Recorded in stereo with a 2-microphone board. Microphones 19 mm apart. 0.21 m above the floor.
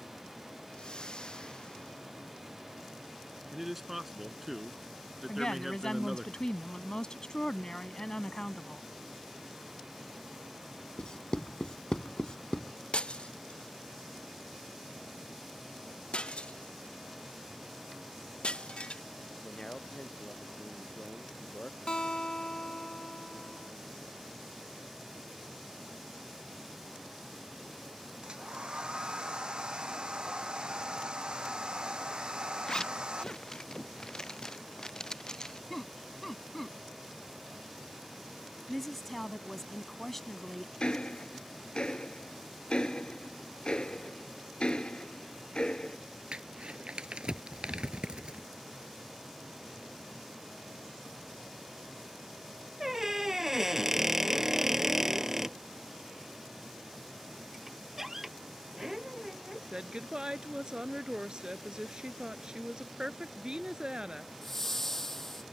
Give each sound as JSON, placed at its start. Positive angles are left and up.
{"t": 0.7, "sound": "a whoosh", "side_deg": 55}
{"t": 3.5, "sound": "a man speaking", "side_deg": -15}
{"t": 5.3, "sound": "a woman speaking", "side_deg": 45}
{"t": 11.0, "sound": "writing", "side_deg": 55}
{"t": 12.9, "sound": "breaking glass", "side_deg": 75}
{"t": 19.4, "sound": "a man speaking", "side_deg": 65}
{"t": 21.9, "sound": "a guitar", "side_deg": 50}
{"t": 28.2, "sound": "a hair dryer", "side_deg": -60}
{"t": 32.7, "sound": "a zipper", "side_deg": 35}
{"t": 35.7, "sound": "laughter", "side_deg": 10}
{"t": 38.7, "sound": "a woman speaking", "side_deg": 10}
{"t": 40.8, "sound": "ticking", "side_deg": 65}
{"t": 46.3, "sound": "crumpling", "side_deg": -75}
{"t": 52.8, "sound": "a squeak", "side_deg": -20}
{"t": 59.7, "sound": "a woman speaking", "side_deg": -50}
{"t": 64.4, "sound": "a whoosh", "side_deg": 20}